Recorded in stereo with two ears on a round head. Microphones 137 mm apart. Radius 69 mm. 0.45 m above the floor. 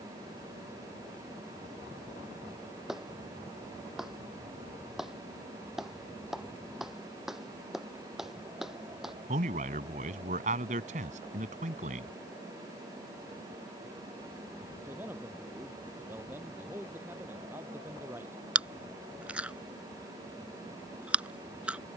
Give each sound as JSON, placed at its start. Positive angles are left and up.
{"t": 2.9, "sound": "a clap", "side_deg": 0}
{"t": 9.3, "sound": "a man speaking", "side_deg": -50}
{"t": 14.8, "sound": "a man speaking", "side_deg": -15}
{"t": 18.6, "sound": "chewing", "side_deg": -5}